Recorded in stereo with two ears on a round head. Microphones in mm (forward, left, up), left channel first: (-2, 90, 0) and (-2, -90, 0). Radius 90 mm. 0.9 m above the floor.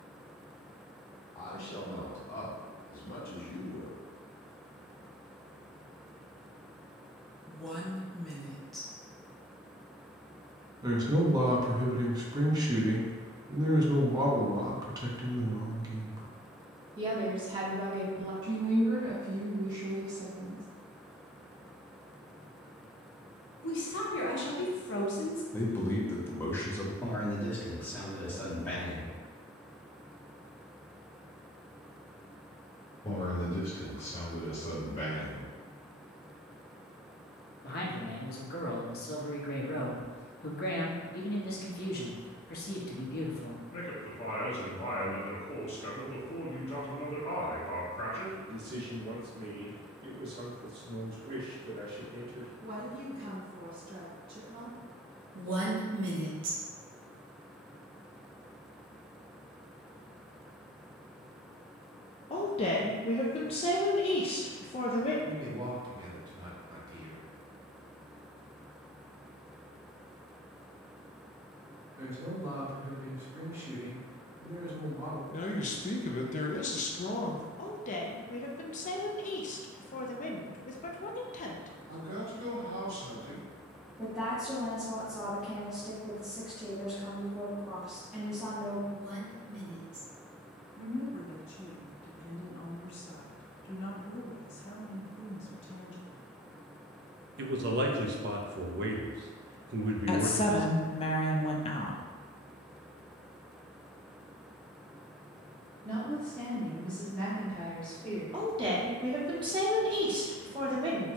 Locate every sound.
1.4 s a man speaking: 30° left (ahead or behind), 1.9 m; by 4.0 s 65° left (ahead or behind), 0.6 m
7.5 s a woman speaking: centre (ahead or behind), 0.6 m
10.8 s a man speaking: 20° right (ahead or behind), 0.7 m
17.0 s a woman speaking: 25° right (ahead or behind), 1.2 m
18.4 s a woman speaking: 75° right (ahead or behind), 0.9 m
23.6 s a woman speaking: 60° left (ahead or behind), 1.1 m
25.5 s a man speaking: 10° left (ahead or behind), 0.8 m
27.0 s a man speaking: 10° left (ahead or behind), 1.4 m
33.0 s a man speaking: 30° left (ahead or behind), 1.3 m
37.6 s a man speaking: 50° left (ahead or behind), 1.0 m
43.7 s a man speaking: 30° left (ahead or behind), 1.2 m
48.4 s a man speaking: 50° right (ahead or behind), 1.7 m
52.6 s a woman speaking: 45° right (ahead or behind), 1.7 m
55.4 s a woman speaking: 65° right (ahead or behind), 1.2 m
62.3 s a woman speaking: 30° left (ahead or behind), 0.5 m
65.2 s a man speaking: 20° right (ahead or behind), 1.0 m
72.0 s a man speaking: 15° right (ahead or behind), 1.4 m
75.3 s a man speaking: 40° left (ahead or behind), 0.6 m
77.6 s a woman speaking: 40° left (ahead or behind), 0.6 m
81.9 s a man speaking: 60° right (ahead or behind), 2.0 m
84.0 s a woman speaking: centre (ahead or behind), 1.0 m
88.9 s a woman speaking: 10° right (ahead or behind), 2.0 m
90.8 s a woman speaking: 60° left (ahead or behind), 1.6 m
97.4 s a man speaking: 55° right (ahead or behind), 0.7 m
100.1 s a woman speaking: 30° left (ahead or behind), 0.5 m
105.8 s a woman speaking: 5° left (ahead or behind), 2.0 m
108.3 s a woman speaking: 25° right (ahead or behind), 0.9 m